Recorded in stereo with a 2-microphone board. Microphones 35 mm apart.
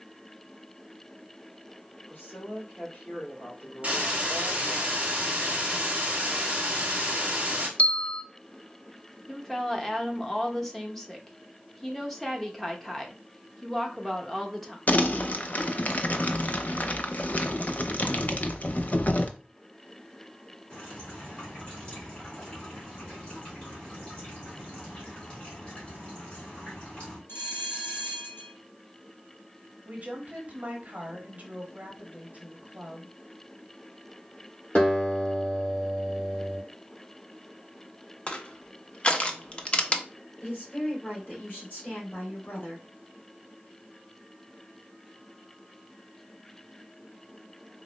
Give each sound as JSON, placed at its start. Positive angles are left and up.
{"t": 2.1, "sound": "a woman speaking", "side_deg": 45, "distance_m": 2.0}
{"t": 3.8, "sound": "a hiss", "side_deg": -35, "distance_m": 1.4}
{"t": 7.8, "sound": "a bell", "side_deg": 35, "distance_m": 0.7}
{"t": 9.3, "sound": "a woman speaking", "side_deg": 10, "distance_m": 0.7}
{"t": 14.9, "sound": "crumpling", "side_deg": 50, "distance_m": 0.5}
{"t": 20.7, "sound": "dripping", "side_deg": 30, "distance_m": 3.0}
{"t": 27.3, "sound": "a bell", "side_deg": 85, "distance_m": 1.4}
{"t": 29.9, "sound": "a woman speaking", "side_deg": -40, "distance_m": 1.1}
{"t": 34.8, "sound": "a guitar", "side_deg": 45, "distance_m": 1.8}
{"t": 38.3, "sound": "crushing", "side_deg": 35, "distance_m": 0.5}
{"t": 40.4, "sound": "a woman speaking", "side_deg": 50, "distance_m": 2.5}